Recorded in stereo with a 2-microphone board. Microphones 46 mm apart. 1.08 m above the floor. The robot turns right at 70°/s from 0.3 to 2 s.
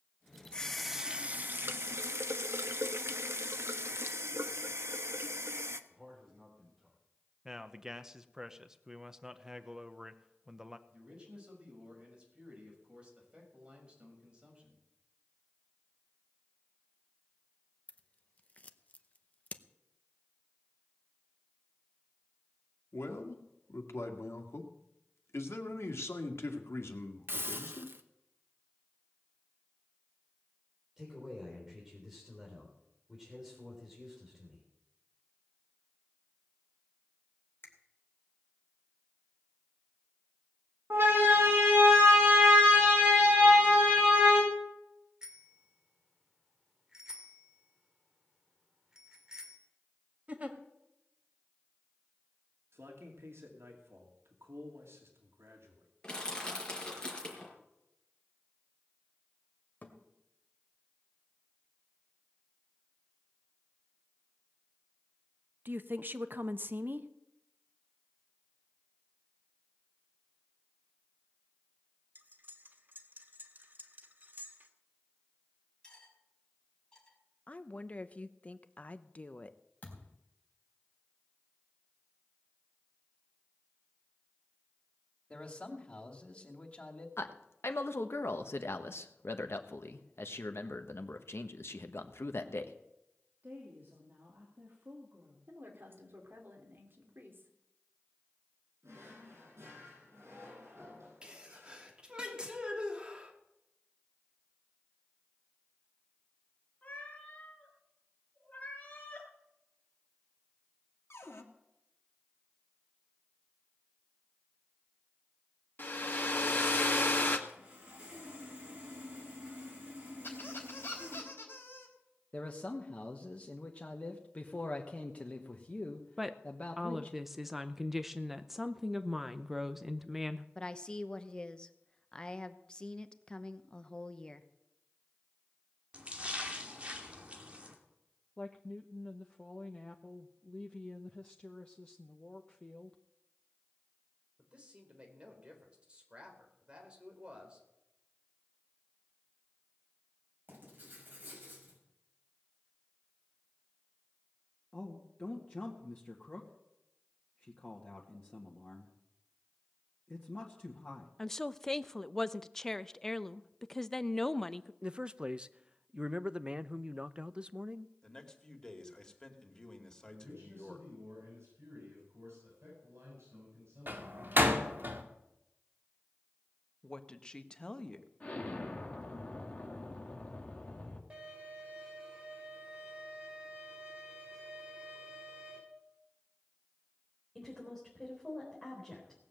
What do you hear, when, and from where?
0.5 s a running tap: 160° left, 0.9 m; by 5.8 s 100° right, 0.9 m
5.9 s a man speaking: 5° right (ahead or behind), 4.5 m
7.5 s a man speaking: 10° right (ahead or behind), 0.7 m
10.9 s a man speaking: 25° right (ahead or behind), 6.5 m
17.9 s scissors: 35° left (ahead or behind), 0.7 m
22.9 s a man speaking: 85° left, 1.9 m
27.3 s a hiss: 60° right (ahead or behind), 1.0 m
31.0 s a man speaking: 10° right (ahead or behind), 3.5 m
37.6 s a finger snap: 55° left (ahead or behind), 2.5 m
40.9 s a siren: 65° right (ahead or behind), 3.5 m; by 44.4 s 35° right (ahead or behind), 8 m
45.2 s a bicycle bell: 15° right (ahead or behind), 2.5 m
50.3 s a giggle: 35° right (ahead or behind), 1.7 m
52.7 s a man speaking: 80° right, 2.5 m
56.0 s crushing: 20° left (ahead or behind), 4.5 m
59.8 s a thud: 40° left (ahead or behind), 2 m
65.7 s a woman speaking: 50° right (ahead or behind), 0.9 m
72.2 s cutlery clinking: 45° right (ahead or behind), 1.5 m
75.8 s cutlery clinking: 20° left (ahead or behind), 4.5 m
77.5 s a woman speaking: 35° left (ahead or behind), 0.8 m
79.8 s a thud: 40° left (ahead or behind), 3.5 m
85.3 s a man speaking: 35° left (ahead or behind), 2.5 m
87.2 s a man speaking: 70° left (ahead or behind), 1.2 m
93.4 s a woman speaking: 50° right (ahead or behind), 2.5 m
95.5 s a woman speaking: 55° right (ahead or behind), 3.5 m
98.8 s a drawer: 75° right (ahead or behind), 9 m
101.2 s a sneeze: 20° right (ahead or behind), 3 m
106.8 s a cat meowing: 35° left (ahead or behind), 3.5 m
111.1 s a cupboard door: 85° left, 1.9 m
115.8 s a hair dryer: 50° left (ahead or behind), 1.7 m
117.5 s sawing: 30° right (ahead or behind), 8 m
120.2 s a squeak: 55° left (ahead or behind), 3.5 m
122.3 s a man speaking: 30° left (ahead or behind), 1.2 m
126.2 s a woman speaking: 5° right (ahead or behind), 0.6 m
130.6 s a woman speaking: 20° left (ahead or behind), 0.9 m
135.9 s a splash: 30° right (ahead or behind), 2.5 m
138.4 s a woman speaking: 25° left (ahead or behind), 0.8 m
144.4 s a man speaking: 25° right (ahead or behind), 3.5 m
150.5 s writing: 45° right (ahead or behind), 6.5 m
154.7 s a man speaking: 35° left (ahead or behind), 1.6 m
161.2 s a woman speaking: 10° left (ahead or behind), 0.5 m
164.8 s a man speaking: 25° right (ahead or behind), 0.6 m
168.0 s a man speaking: 20° left (ahead or behind), 2 m
170.0 s a man speaking: 70° right (ahead or behind), 7 m
173.9 s a door slam: 50° right (ahead or behind), 1.8 m
176.8 s a woman speaking: 20° left (ahead or behind), 1.0 m
178.2 s an explosion: 30° left (ahead or behind), 2.5 m
181.1 s a violin: 25° right (ahead or behind), 6 m
187.3 s a woman speaking: 5° left (ahead or behind), 3.5 m